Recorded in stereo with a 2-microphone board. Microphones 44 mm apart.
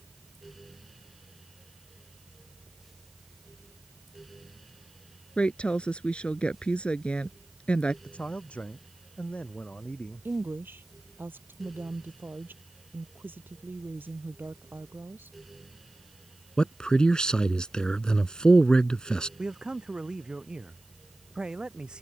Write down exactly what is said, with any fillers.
Fate tells us we shall get pizza again, and I... The child drank, and then went on eating. English? Asked Madame Defarge, inquisitively raising her dark eyebrows. What prettier sight is there than a full-rigged vest? We have come to relieve your ear. Pray, let me see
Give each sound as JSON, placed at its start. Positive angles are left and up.
{"t": 5.4, "sound": "a woman speaking", "side_deg": 25}
{"t": 8.0, "sound": "a man speaking", "side_deg": 30}
{"t": 10.2, "sound": "a woman speaking", "side_deg": -45}
{"t": 16.6, "sound": "a man speaking", "side_deg": 20}
{"t": 19.4, "sound": "a man speaking", "side_deg": -15}